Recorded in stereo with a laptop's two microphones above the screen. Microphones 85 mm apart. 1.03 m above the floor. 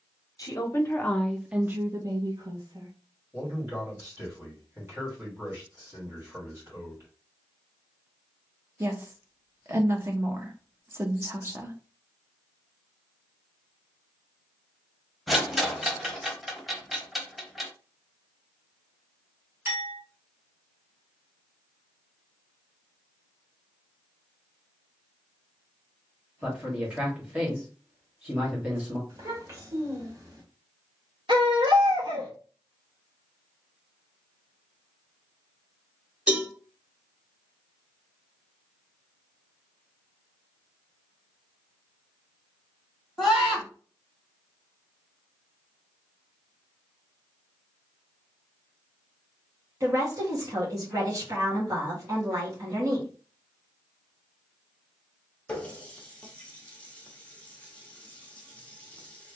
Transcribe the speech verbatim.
She opened her eyes and drew the baby closer. Waldron got up stiffly and carefully brushed the cinders from his coat. Yes, and nothing more, said Natasha. But for the attractive face, she might have been a small puppy. The rest of his coat is reddish-brown above and light underneath.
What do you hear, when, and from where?
0.4 s a woman speaking: 45° left (ahead or behind), 0.9 m; by 2.9 s 65° right (ahead or behind), 1.1 m
3.3 s a man speaking: 30° right (ahead or behind), 2.5 m
8.8 s a woman speaking: 30° right (ahead or behind), 0.8 m
15.3 s a rattle: centre (ahead or behind), 0.8 m
19.6 s a clink: 25° right (ahead or behind), 2 m
26.4 s a man speaking: 15° right (ahead or behind), 1.7 m
29.1 s a child speaking: 40° right (ahead or behind), 2 m
31.3 s a baby crying: 75° right (ahead or behind), 1.2 m
36.3 s a cowbell: 10° right (ahead or behind), 1.4 m
43.2 s a scream: 10° right (ahead or behind), 2.5 m
49.8 s a woman speaking: 40° right (ahead or behind), 1.3 m
55.5 s a running tap: 15° left (ahead or behind), 0.9 m